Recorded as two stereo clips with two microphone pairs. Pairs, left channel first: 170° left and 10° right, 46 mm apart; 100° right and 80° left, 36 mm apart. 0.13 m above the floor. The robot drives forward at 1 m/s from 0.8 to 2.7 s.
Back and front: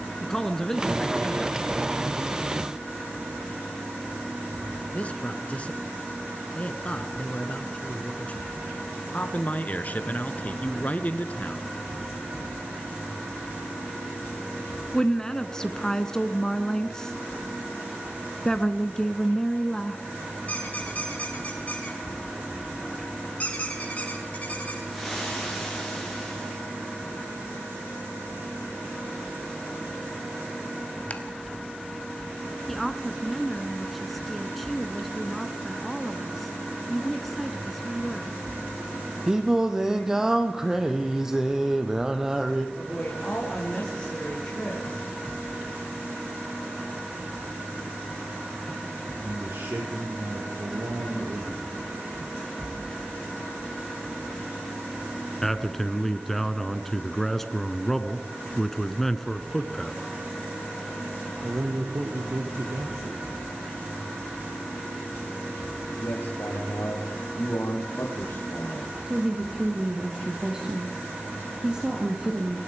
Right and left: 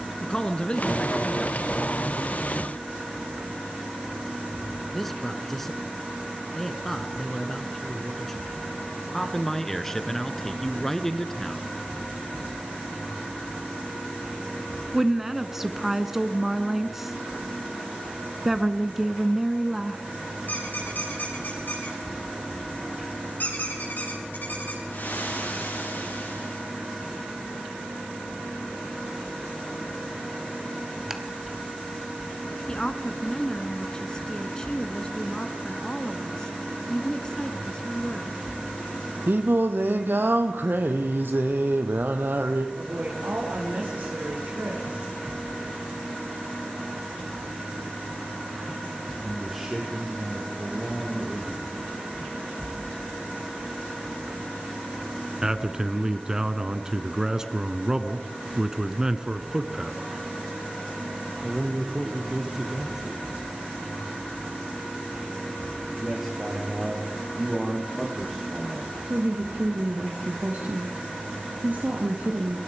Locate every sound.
0.2 s a man speaking: 125° right, 1.2 m; by 2.4 s 165° right, 2 m
4.9 s a man speaking: 175° left, 1.5 m
9.1 s a man speaking: straight behind, 1.2 m
14.9 s a woman speaking: 125° left, 1.0 m
20.5 s a squeak: 135° right, 6 m
24.9 s frying: 100° right, 8 m
31.1 s ticking: 145° left, 1.4 m
32.7 s a woman speaking: 105° right, 1.4 m
39.3 s singing: 65° left, 2 m
42.8 s a woman speaking: 100° left, 7 m
49.2 s a man speaking: 10° right, 4.5 m
55.4 s a man speaking: 95° left, 1.2 m
61.4 s a man speaking: 5° right, 2.5 m
66.0 s a man speaking: 150° left, 4 m
69.1 s a woman speaking: 55° left, 2.5 m